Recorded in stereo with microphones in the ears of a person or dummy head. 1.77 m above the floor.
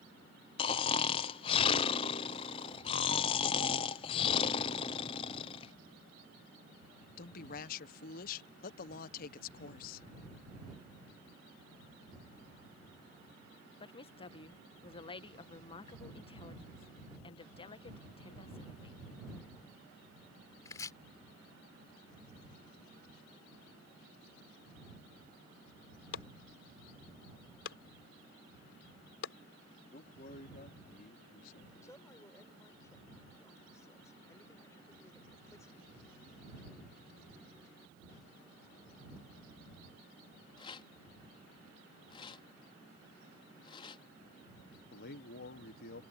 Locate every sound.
0.6 s snoring: 30° left (ahead or behind)
7.2 s a woman speaking: 50° left (ahead or behind)
13.8 s a woman speaking: 35° left (ahead or behind)
20.6 s chopping: 15° left (ahead or behind)
26.1 s chopping: 80° left
29.9 s a man speaking: 50° left (ahead or behind)
31.8 s a man speaking: 15° left (ahead or behind)
40.6 s a rattle: 25° left (ahead or behind)
44.9 s a man speaking: 60° left (ahead or behind)